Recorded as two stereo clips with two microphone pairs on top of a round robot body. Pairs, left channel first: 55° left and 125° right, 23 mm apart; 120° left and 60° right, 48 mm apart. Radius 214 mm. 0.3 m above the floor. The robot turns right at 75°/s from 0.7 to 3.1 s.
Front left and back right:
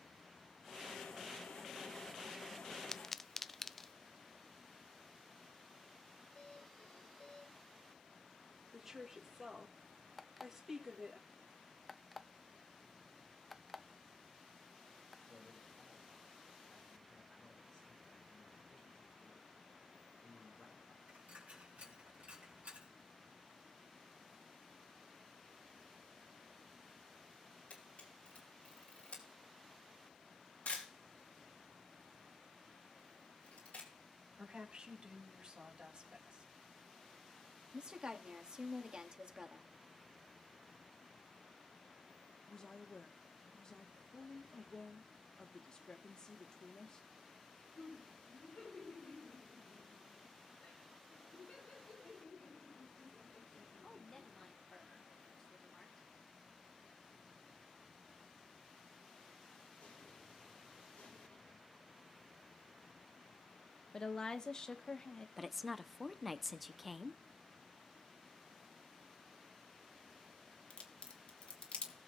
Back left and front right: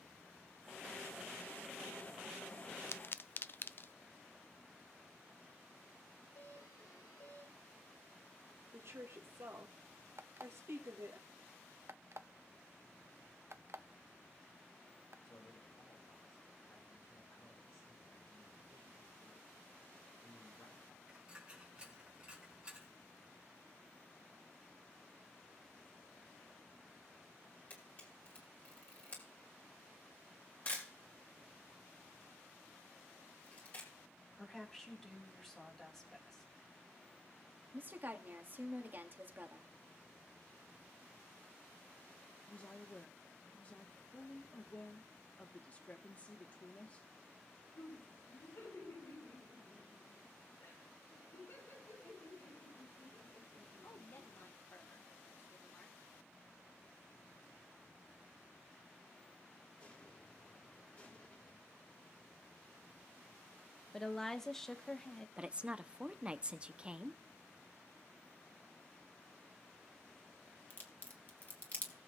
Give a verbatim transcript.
The church itself, I speak of it. Perhaps you do your sawdust best. Mister Gardner soon wrote again to his brother. Was I aware, was I fully aware of the discrepancy between us? Oh, never mind her, Mister remarked. But Eliza shook her head. But it's not a fortnight since you came.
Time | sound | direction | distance
2.9 | a pop | 135° left | 0.6 m
6.3 | a doorbell | 120° left | 5.5 m
8.7 | a woman speaking | 50° right | 2.5 m
10.2 | an alarm clock | 30° right | 0.7 m
15.2 | a man speaking | 120° left | 10 m
21.1 | a dropped coin | 130° right | 3 m
27.7 | a camera shutter | 65° left | 3 m
34.4 | a woman speaking | 160° right | 3 m
37.7 | a woman speaking | 95° right | 2.5 m
42.5 | a woman speaking | 100° left | 1.3 m
47.8 | laughter | 85° left | 9 m
53.8 | a woman speaking | 130° left | 1.4 m
59.8 | an explosion | 65° left | 3.5 m
63.9 | a woman speaking | 55° left | 1.3 m
65.4 | a woman speaking | 65° right | 1.0 m
70.7 | a crack | 75° left | 2 m